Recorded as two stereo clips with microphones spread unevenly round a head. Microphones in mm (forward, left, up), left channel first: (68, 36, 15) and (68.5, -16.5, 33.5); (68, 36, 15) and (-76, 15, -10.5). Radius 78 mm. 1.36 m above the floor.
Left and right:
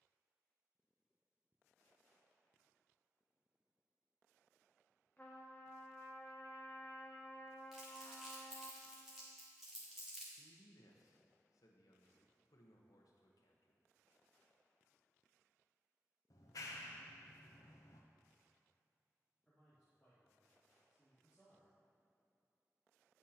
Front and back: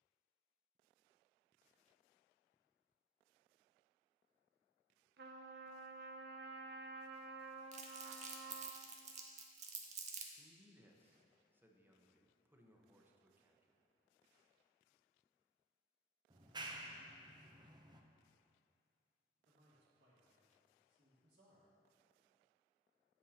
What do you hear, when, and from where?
5.2 s a trumpet: 175° left, 0.7 m
7.7 s crumpling: 145° right, 0.8 m
10.4 s a man speaking: 110° left, 1.0 m
16.3 s a clap: 125° left, 0.7 m
19.4 s a man speaking: 175° left, 3 m